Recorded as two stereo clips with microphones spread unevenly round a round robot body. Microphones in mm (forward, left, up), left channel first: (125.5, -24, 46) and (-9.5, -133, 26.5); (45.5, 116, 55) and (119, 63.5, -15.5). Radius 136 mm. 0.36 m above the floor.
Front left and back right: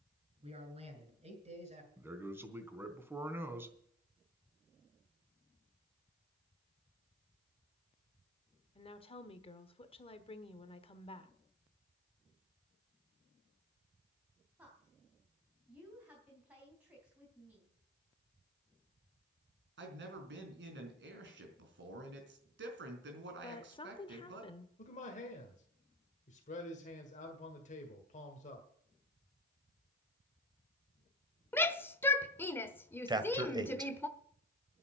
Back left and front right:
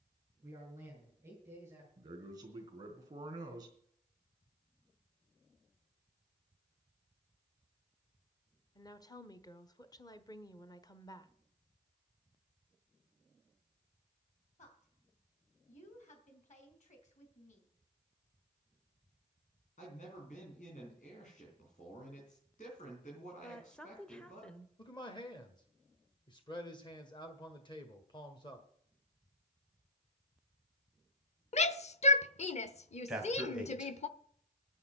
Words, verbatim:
There goes a week right before our nose. And now tell me, girls, what shall I bring you when I come back? Fox, you have been playing tricks with me. I've never been in an airship before, and it's different than what I But something expected, but happened. Look at my hands. He spread his hands out upon the table, palms up. Mister Penis, you Chapter seem to eight. be...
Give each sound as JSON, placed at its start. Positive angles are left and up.
{"t": 0.4, "sound": "a man speaking", "azimuth_deg": -90, "distance_m": 6.0}
{"t": 2.0, "sound": "a man speaking", "azimuth_deg": -65, "distance_m": 3.0}
{"t": 8.8, "sound": "a woman speaking", "azimuth_deg": 45, "distance_m": 1.2}
{"t": 14.6, "sound": "a woman speaking", "azimuth_deg": 140, "distance_m": 3.5}
{"t": 19.8, "sound": "a man speaking", "azimuth_deg": -155, "distance_m": 4.0}
{"t": 23.4, "sound": "a woman speaking", "azimuth_deg": -10, "distance_m": 1.0}
{"t": 24.8, "sound": "a man speaking", "azimuth_deg": 70, "distance_m": 1.8}
{"t": 31.5, "sound": "a shout", "azimuth_deg": 120, "distance_m": 0.9}
{"t": 33.1, "sound": "a man speaking", "azimuth_deg": -80, "distance_m": 2.0}